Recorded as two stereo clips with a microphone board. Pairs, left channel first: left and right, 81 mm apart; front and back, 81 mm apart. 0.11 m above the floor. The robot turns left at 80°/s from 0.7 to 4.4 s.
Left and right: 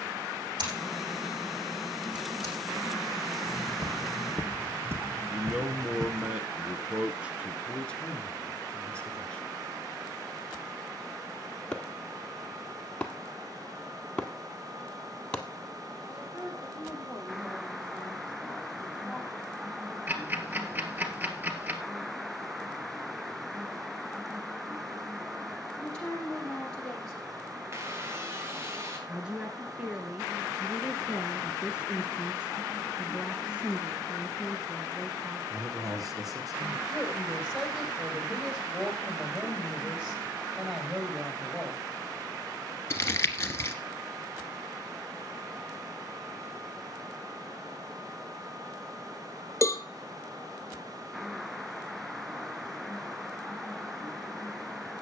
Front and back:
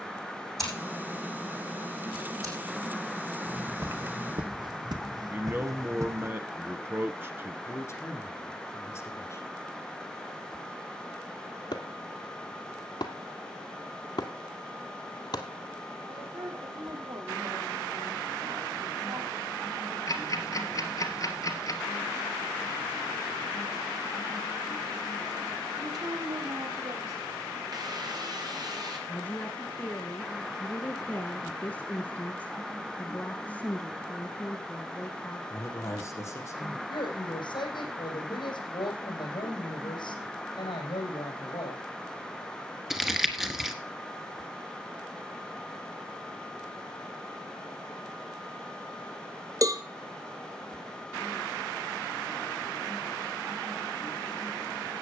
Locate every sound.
0.6 s scissors: 85° right, 6.5 m; by 2.5 s 125° left, 6.5 m
3.5 s footsteps: 95° right, 2.5 m; by 6.3 s 125° right, 1.9 m
5.3 s a man speaking: 150° right, 1.2 m
7.7 s a man speaking: 25° left, 1.5 m
11.7 s chopping: 15° left, 1.4 m
16.1 s a woman speaking: 165° right, 5.5 m
20.1 s ticking: 30° right, 1.6 m
25.8 s a woman speaking: 170° left, 5.5 m
27.7 s a squeak: 145° right, 3.5 m
29.1 s a woman speaking: 35° right, 1.4 m
35.5 s a man speaking: 55° right, 3.5 m
36.9 s a woman speaking: 10° right, 5 m
42.9 s crumpling: 100° left, 1.0 m
49.6 s a cowbell: 140° left, 0.8 m